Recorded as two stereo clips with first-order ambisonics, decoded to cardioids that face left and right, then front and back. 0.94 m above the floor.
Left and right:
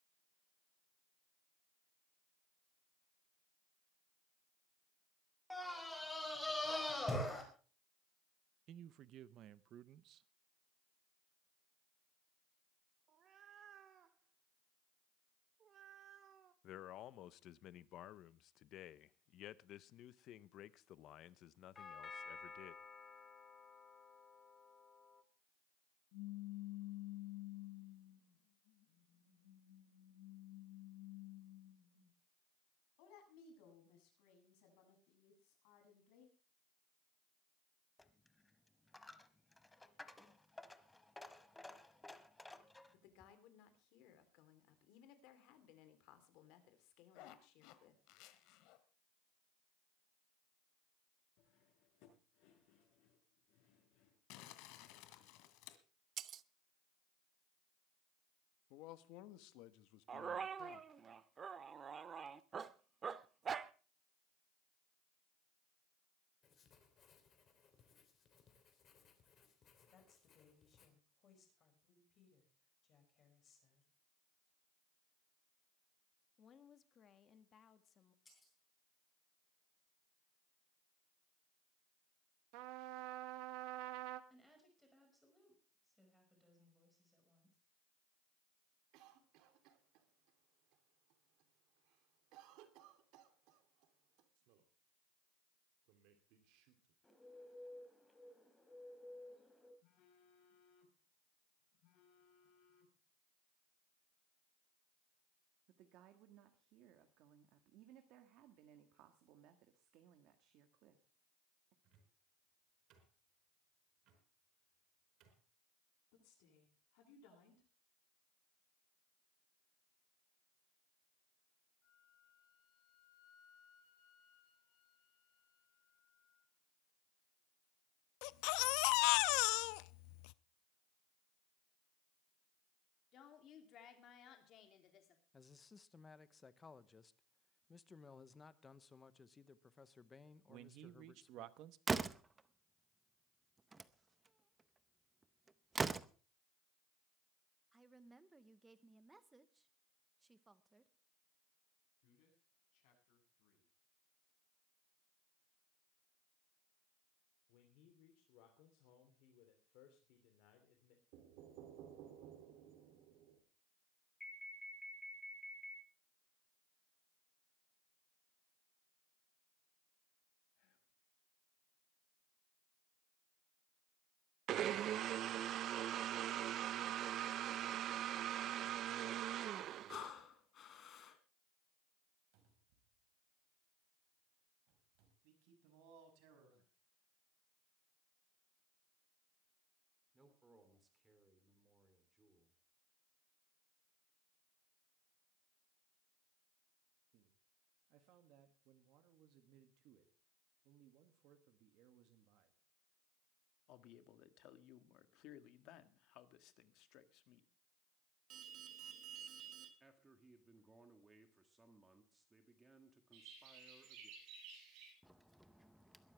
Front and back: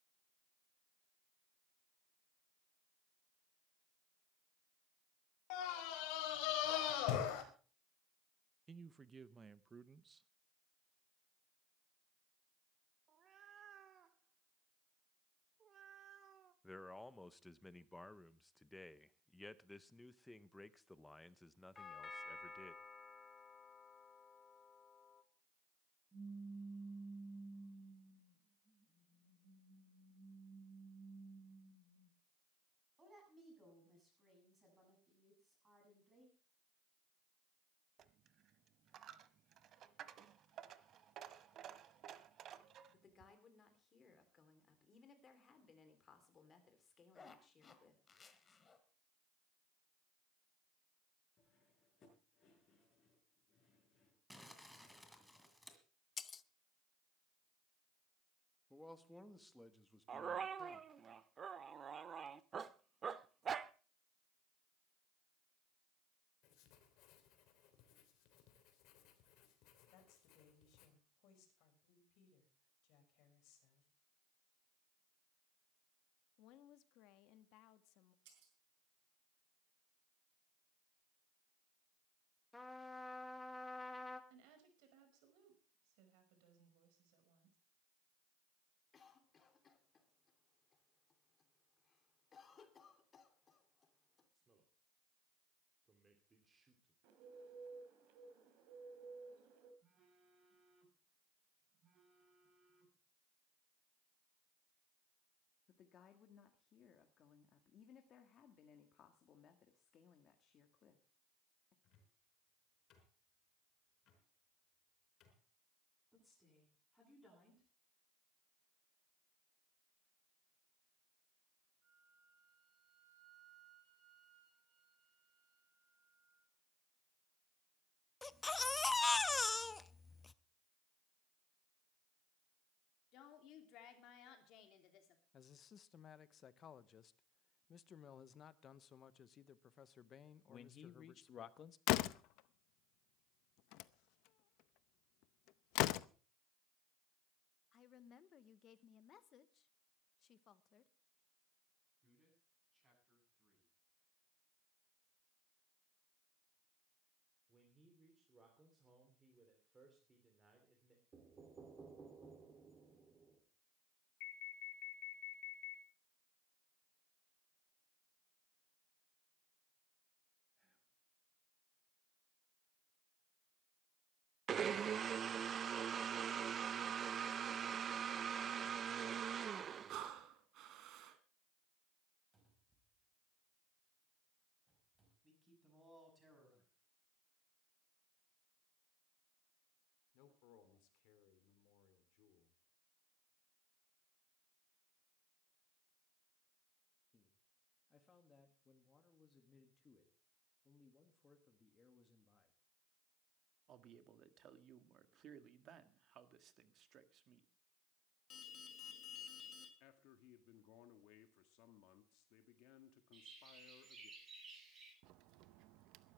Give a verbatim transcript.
Can you forgive my imprudence? There are almost as many barrooms today, yet this new thing breaks the lines as nothing else ever did. Oh, let me go, Miss Green, said one of the youths ardently. But the guide would not hear of going up, even if there had been any possible method of scaling that sheer cliff. But whilst one of the sledges was being attacked, that's the day we shall hoist our Blue Peter, Jack Harris said. One was gray and bowed some. An adjective absolute, said half a dozen voices at once. Smoke. To make thee shoot. But the guide would not hear of going up, even if there had been any possible method of scaling that sheer cliff. But stay, have you dined? Don't you drag my Aunt Jane into this. As a systematic psychologist, Mister Mill has not done so much as either Professor Bain or when Mister Herbert. When he reached Rockland's... I remember you gave me a message, she faltered. Judith, chapter three. When he reached Rockland's home, he would at first be denied admittance. We keep them all terror. No earl must carry memorial jewel. I found that when water was admitted to it, only one-fourth of the air was imbibed. I'll be able to tell you more clearly then how this thing strikes me. After he had been gone away for some months, they began to conspire again.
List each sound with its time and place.
5.5 s a scream: 5° left, 3 m
8.7 s a man speaking: 110° right, 0.6 m
13.1 s a cat meowing: 130° right, 0.7 m
16.6 s a man speaking: 80° left, 0.6 m
21.8 s a doorbell: 50° left, 1.3 m
26.1 s a pop: 100° left, 8.5 m
33.0 s a woman speaking: 100° left, 7.5 m
38.0 s a dropped coin: 170° left, 0.9 m
42.9 s a woman speaking: 65° left, 3 m
47.1 s a zipper: 70° left, 1.6 m
51.4 s cutlery clinking: 65° left, 7.5 m
54.3 s crumpling: 85° left, 1.9 m
56.2 s breaking glass: 60° right, 0.6 m
58.7 s a man speaking: 85° left, 1.3 m
60.1 s a dog barking: 135° right, 0.6 m
66.4 s writing: 30° left, 3 m
69.9 s a woman speaking: 30° left, 6 m
76.4 s a woman speaking: 30° left, 1.5 m
78.2 s breaking glass: 170° left, 6.5 m
82.5 s a trumpet: 80° right, 1.4 m
84.3 s a woman speaking: straight behind, 5.5 m
88.9 s a cough: 65° right, 3 m
94.3 s a man speaking: 105° right, 2.5 m
97.0 s a bird: 170° left, 3 m
99.8 s a phone buzzing: 120° left, 4.5 m
105.7 s a woman speaking: 55° right, 1.6 m
111.8 s a cupboard door: 50° right, 4.5 m
116.1 s a woman speaking: 90° left, 10 m
121.8 s a flute: 120° left, 4 m
128.2 s a baby crying: 80° left, 0.5 m
133.1 s a woman speaking: 40° left, 3 m
135.3 s a man speaking: 25° left, 0.8 m
140.5 s a man speaking: 55° right, 0.9 m
141.9 s a door slam: 15° right, 0.6 m
147.7 s a woman speaking: 20° right, 0.9 m
152.0 s a man speaking: 100° left, 9.5 m
157.5 s a man speaking: 105° left, 3 m
161.1 s knocking: 110° right, 2.5 m
164.2 s an alarm: 5° left, 4 m
170.6 s whispering: 100° left, 5 m
174.5 s a blender: 125° right, 0.6 m
179.9 s breathing: 140° left, 1.6 m
182.3 s a cupboard door: 100° right, 5 m
185.2 s a man speaking: 100° right, 6 m
190.1 s a man speaking: 15° right, 3 m
197.1 s a man speaking: 70° right, 1.8 m
203.7 s a man speaking: 125° left, 1.5 m
208.3 s an alarm: 50° right, 2.0 m
209.8 s a man speaking: 15° right, 1.7 m
213.1 s a bird: 115° right, 9.5 m
215.0 s a crack: straight behind, 0.7 m